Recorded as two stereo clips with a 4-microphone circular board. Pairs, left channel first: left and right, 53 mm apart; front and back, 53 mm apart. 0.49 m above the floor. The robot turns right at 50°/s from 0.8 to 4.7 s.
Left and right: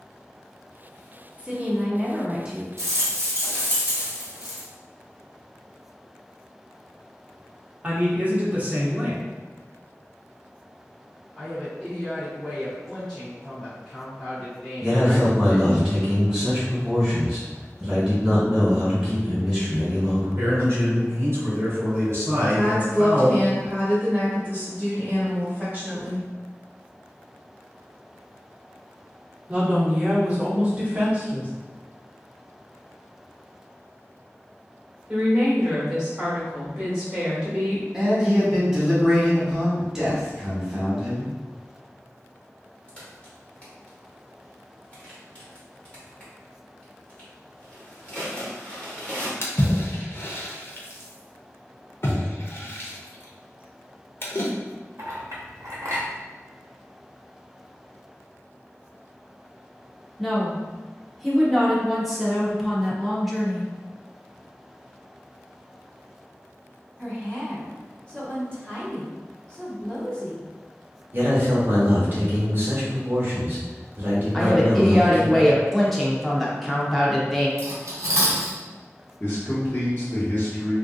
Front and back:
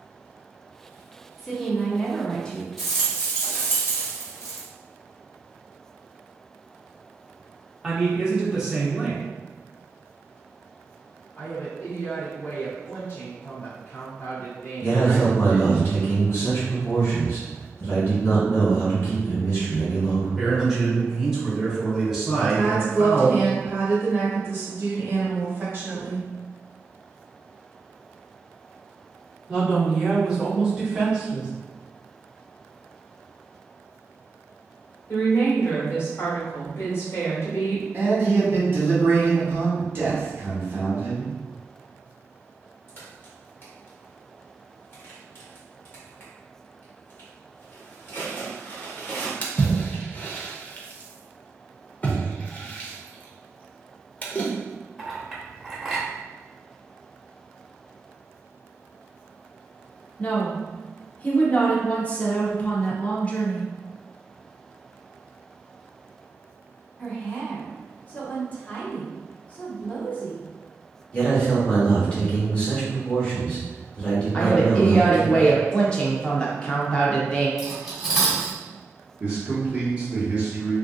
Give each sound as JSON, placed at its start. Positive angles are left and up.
{"t": 1.4, "sound": "a woman speaking", "azimuth_deg": -90, "distance_m": 0.7}
{"t": 2.8, "sound": "a rattle", "azimuth_deg": -95, "distance_m": 1.3}
{"t": 7.8, "sound": "a man speaking", "azimuth_deg": -110, "distance_m": 0.8}
{"t": 11.4, "sound": "a woman speaking", "azimuth_deg": 10, "distance_m": 0.9}
{"t": 14.8, "sound": "a man speaking", "azimuth_deg": -10, "distance_m": 1.9}
{"t": 20.4, "sound": "a man speaking", "azimuth_deg": -95, "distance_m": 1.5}
{"t": 22.5, "sound": "a woman speaking", "azimuth_deg": -140, "distance_m": 1.1}
{"t": 29.5, "sound": "a woman speaking", "azimuth_deg": -125, "distance_m": 0.9}
{"t": 35.1, "sound": "a woman speaking", "azimuth_deg": -20, "distance_m": 1.4}
{"t": 37.9, "sound": "a man speaking", "azimuth_deg": -165, "distance_m": 1.2}
{"t": 42.9, "sound": "a crack", "azimuth_deg": 30, "distance_m": 1.2}
{"t": 49.4, "sound": "a splash", "azimuth_deg": 55, "distance_m": 0.6}
{"t": 55.0, "sound": "a clink", "azimuth_deg": -95, "distance_m": 0.9}
{"t": 60.2, "sound": "a woman speaking", "azimuth_deg": 5, "distance_m": 0.7}
{"t": 67.0, "sound": "a woman speaking", "azimuth_deg": 35, "distance_m": 1.1}
{"t": 71.1, "sound": "a man speaking", "azimuth_deg": -65, "distance_m": 1.2}
{"t": 74.3, "sound": "a woman speaking", "azimuth_deg": 10, "distance_m": 0.6}
{"t": 77.6, "sound": "cutlery clinking", "azimuth_deg": -95, "distance_m": 1.4}
{"t": 79.2, "sound": "a man speaking", "azimuth_deg": 125, "distance_m": 0.9}